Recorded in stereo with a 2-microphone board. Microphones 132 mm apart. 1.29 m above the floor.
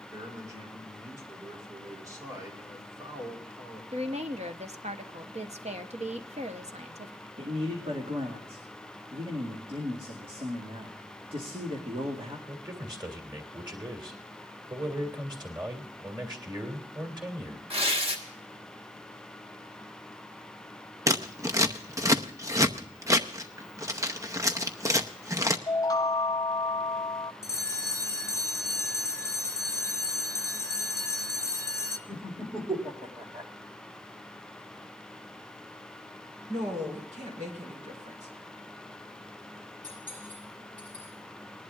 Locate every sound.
0.1 s a man speaking: 25° right (ahead or behind), 3.5 m
3.9 s a woman speaking: 55° right (ahead or behind), 0.9 m
7.4 s a man speaking: 45° right (ahead or behind), 2.0 m
12.5 s a man speaking: 35° right (ahead or behind), 2.5 m
17.7 s tearing paper: 45° right (ahead or behind), 1.6 m
21.1 s scissors: 25° right (ahead or behind), 0.7 m
25.7 s a chime: 25° left (ahead or behind), 0.6 m
27.4 s a bell: 20° left (ahead or behind), 1.1 m
32.1 s laughter: 25° right (ahead or behind), 3 m
36.5 s a woman speaking: 65° right (ahead or behind), 5 m
39.8 s cutlery clinking: 75° right (ahead or behind), 8 m